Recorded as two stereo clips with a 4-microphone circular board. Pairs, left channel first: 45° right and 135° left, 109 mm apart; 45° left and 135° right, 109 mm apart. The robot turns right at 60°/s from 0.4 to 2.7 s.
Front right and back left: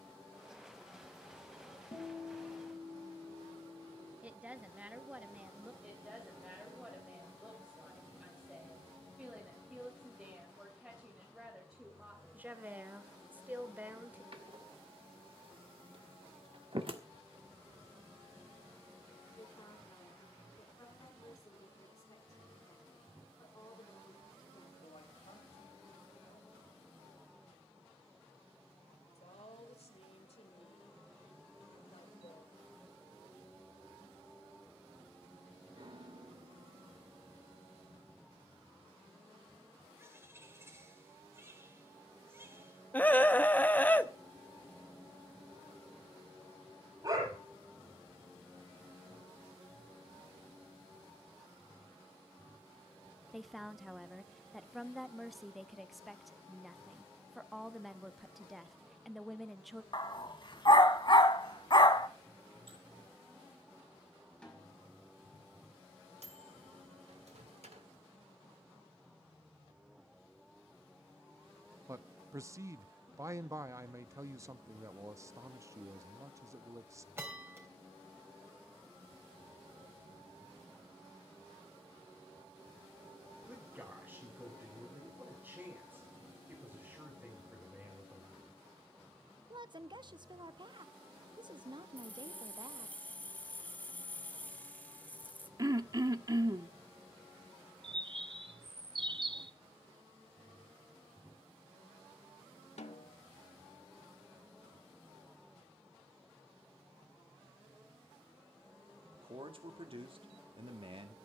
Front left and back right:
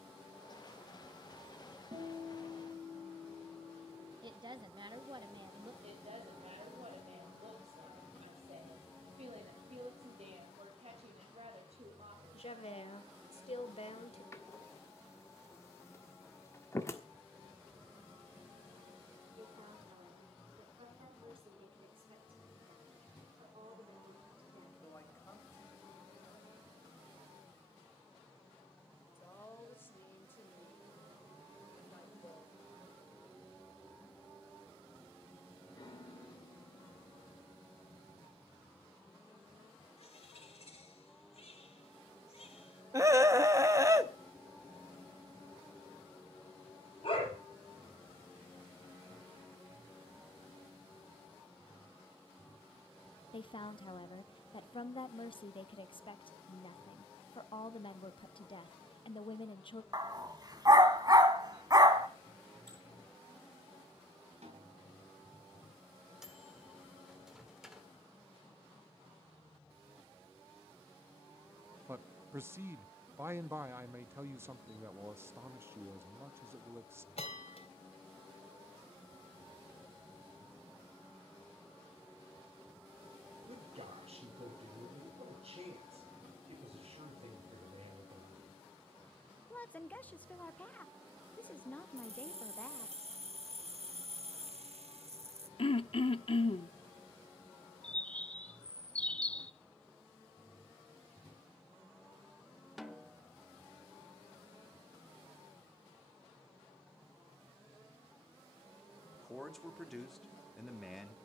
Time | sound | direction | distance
1.9 | a guitar | 100° right | 6 m
4.2 | a woman speaking | 155° right | 0.6 m
5.8 | a woman speaking | 140° right | 3.5 m
12.3 | a woman speaking | 60° left | 2 m
14.3 | a door slam | 105° left | 1.5 m
19.4 | a woman speaking | 100° right | 9 m
24.8 | a man speaking | 20° right | 4 m
29.1 | a woman speaking | 25° right | 2.5 m
35.8 | a piano | 90° left | 1.0 m
40.0 | a bird | 65° left | 1.9 m
42.9 | a scream | 110° right | 0.9 m
47.0 | a dog barking | 80° left | 6 m
53.3 | a woman speaking | 45° left | 0.7 m
59.9 | a dog barking | 85° right | 1.2 m
62.7 | dishes clattering | 105° left | 9 m
64.4 | a snare drum | 125° right | 5 m
66.2 | a microwave | 140° left | 1.7 m
71.9 | a man speaking | 175° left | 0.5 m
77.2 | a bell | 65° left | 3 m
83.5 | a man speaking | 150° right | 4 m
89.5 | a woman speaking | 115° left | 0.7 m
92.0 | keys jangling | 120° right | 0.8 m
95.6 | throat clearing | 80° left | 0.5 m
97.8 | a bird | 120° left | 0.7 m
102.8 | a snare drum | 50° right | 0.9 m
109.1 | a man speaking | 130° left | 1.8 m